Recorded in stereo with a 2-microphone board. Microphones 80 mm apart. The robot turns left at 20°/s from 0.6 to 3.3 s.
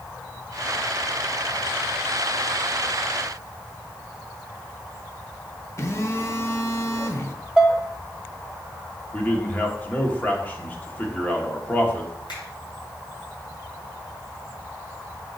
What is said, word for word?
We didn't have to know fractions to figure out our profit.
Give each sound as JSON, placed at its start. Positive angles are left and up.
{"t": 5.8, "sound": "a phone buzzing", "side_deg": 40, "distance_m": 0.6}
{"t": 7.6, "sound": "dishes clattering", "side_deg": -10, "distance_m": 0.5}
{"t": 9.1, "sound": "a man speaking", "side_deg": 20, "distance_m": 1.1}
{"t": 12.3, "sound": "a finger snap", "side_deg": 80, "distance_m": 3.5}